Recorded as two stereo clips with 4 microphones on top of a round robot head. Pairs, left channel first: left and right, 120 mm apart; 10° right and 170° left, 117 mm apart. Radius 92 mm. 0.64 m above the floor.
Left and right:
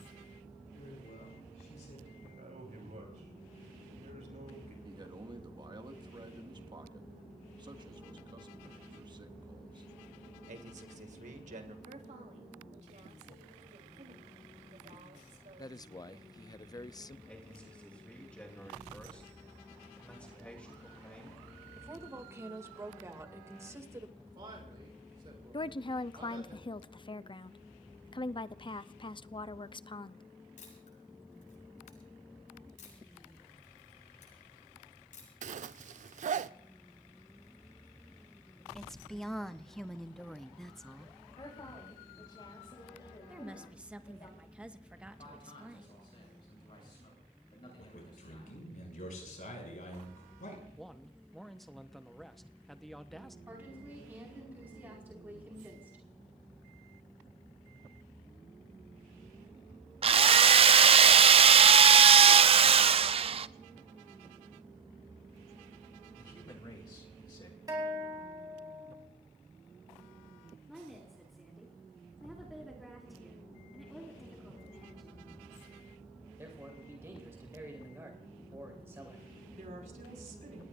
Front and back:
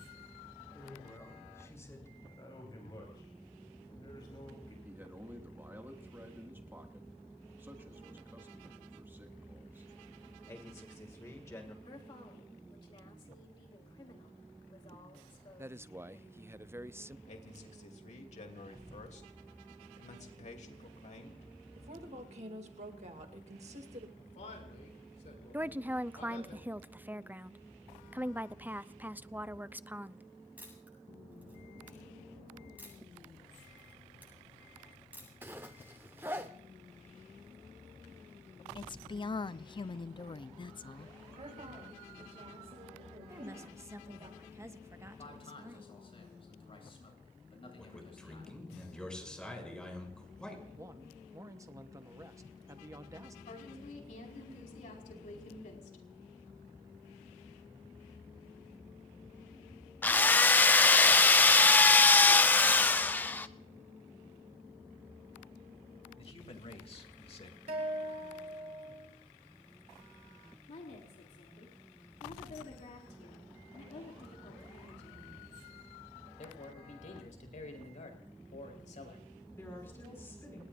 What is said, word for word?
Well, she said, I don't get much. There's no... He had only the violet thread in his pocket, such as was customary for sick calls. eighteen sixty-three, General... That is why he had a very simple... eighteen sixty-three, January first, Emancipation proclaimed. Before the volcanoes broke out, it consisted of... George and Helen climbed the hill to the fairground, coming by the path past Waterworks Pond. It's beyond human enduring, that's all. There must be something that my cousin forgot to explain. With drinking and your society, I am quite... One, more insolent than the rest, had the audacity... Ardently and enthusiastically convinced. The human race, he said. My net, said Sandy. I have a bit of a draft here, and I owe it to the public. Therefore, it would be dangerous to bury it in the garden or in the cellar. There are still spinning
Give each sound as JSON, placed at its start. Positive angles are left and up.
{"t": 0.7, "sound": "a man speaking", "azimuth_deg": 60, "distance_m": 6.5}
{"t": 2.2, "sound": "a man speaking", "azimuth_deg": -65, "distance_m": 6.0}
{"t": 4.8, "sound": "a man speaking", "azimuth_deg": -120, "distance_m": 1.6}
{"t": 10.5, "sound": "a man speaking", "azimuth_deg": -75, "distance_m": 2.0}
{"t": 11.8, "sound": "a woman speaking", "azimuth_deg": -60, "distance_m": 3.0}
{"t": 15.6, "sound": "a man speaking", "azimuth_deg": 120, "distance_m": 0.5}
{"t": 17.3, "sound": "a man speaking", "azimuth_deg": 10, "distance_m": 2.5}
{"t": 21.8, "sound": "a woman speaking", "azimuth_deg": -155, "distance_m": 2.5}
{"t": 24.2, "sound": "a man speaking", "azimuth_deg": -35, "distance_m": 4.5}
{"t": 25.5, "sound": "a woman speaking", "azimuth_deg": 105, "distance_m": 0.7}
{"t": 30.6, "sound": "a camera shutter", "azimuth_deg": 95, "distance_m": 9.0}
{"t": 35.4, "sound": "a zipper", "azimuth_deg": -110, "distance_m": 0.5}
{"t": 38.8, "sound": "a woman speaking", "azimuth_deg": 5, "distance_m": 0.7}
{"t": 41.4, "sound": "a woman speaking", "azimuth_deg": 140, "distance_m": 4.0}
{"t": 43.3, "sound": "a woman speaking", "azimuth_deg": -155, "distance_m": 1.2}
{"t": 45.2, "sound": "a man speaking", "azimuth_deg": 35, "distance_m": 8.5}
{"t": 47.8, "sound": "a man speaking", "azimuth_deg": 75, "distance_m": 6.5}
{"t": 50.8, "sound": "a man speaking", "azimuth_deg": 180, "distance_m": 0.9}
{"t": 53.5, "sound": "a woman speaking", "azimuth_deg": -15, "distance_m": 4.5}
{"t": 60.0, "sound": "a drill", "azimuth_deg": -80, "distance_m": 0.6}
{"t": 66.2, "sound": "a man speaking", "azimuth_deg": 30, "distance_m": 2.5}
{"t": 67.7, "sound": "a guitar", "azimuth_deg": -150, "distance_m": 4.5}
{"t": 70.7, "sound": "a woman speaking", "azimuth_deg": 0, "distance_m": 3.0}
{"t": 76.4, "sound": "a man speaking", "azimuth_deg": -20, "distance_m": 4.5}
{"t": 79.5, "sound": "a woman speaking", "azimuth_deg": -80, "distance_m": 5.0}